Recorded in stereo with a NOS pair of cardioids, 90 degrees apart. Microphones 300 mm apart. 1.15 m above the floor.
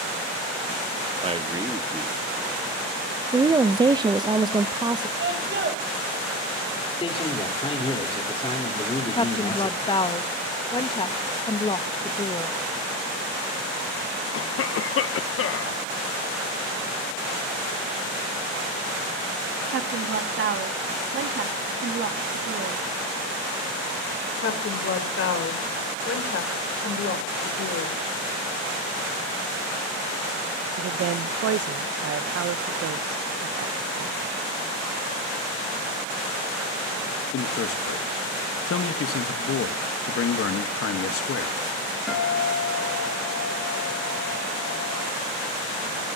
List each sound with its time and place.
1.2 s a man speaking: 20° right, 0.9 m; by 3.0 s 5° left, 2.5 m
3.3 s a woman speaking: 15° right, 0.6 m
5.2 s a scream: 35° right, 7.5 m
7.0 s a man speaking: 20° left, 3.5 m
9.1 s a woman speaking: 15° left, 0.9 m
14.3 s a cough: 50° left, 0.8 m
19.7 s a woman speaking: 40° right, 1.7 m
24.4 s a woman speaking: 50° left, 3.5 m
30.8 s a woman speaking: 55° right, 0.9 m
37.3 s a man speaking: 45° left, 1.3 m
42.1 s a guitar: straight ahead, 9.5 m